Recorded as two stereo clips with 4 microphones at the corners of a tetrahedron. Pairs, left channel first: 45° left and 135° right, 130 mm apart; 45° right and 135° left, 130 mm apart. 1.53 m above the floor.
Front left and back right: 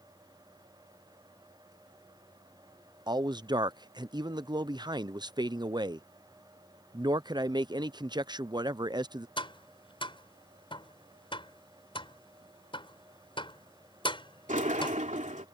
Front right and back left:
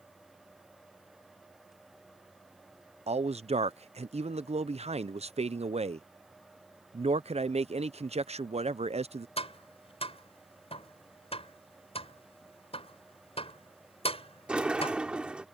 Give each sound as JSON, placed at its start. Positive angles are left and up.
{"t": 3.1, "sound": "a man speaking", "azimuth_deg": 170}
{"t": 9.4, "sound": "tapping", "azimuth_deg": -5}
{"t": 14.5, "sound": "a sliding door", "azimuth_deg": -145}